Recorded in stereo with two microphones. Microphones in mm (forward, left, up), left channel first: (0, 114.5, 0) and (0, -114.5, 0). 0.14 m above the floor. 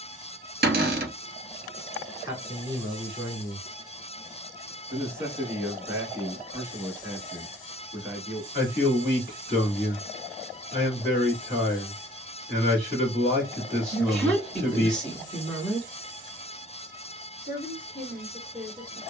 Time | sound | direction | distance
0.6 | a cupboard door | 45° right (ahead or behind) | 0.9 m
2.2 | a man speaking | 15° right (ahead or behind) | 1.7 m
4.9 | a man speaking | 10° right (ahead or behind) | 1.3 m
8.5 | a man speaking | 10° right (ahead or behind) | 1.8 m
13.9 | a woman speaking | 5° left (ahead or behind) | 1.7 m
17.4 | a woman speaking | 20° left (ahead or behind) | 1.7 m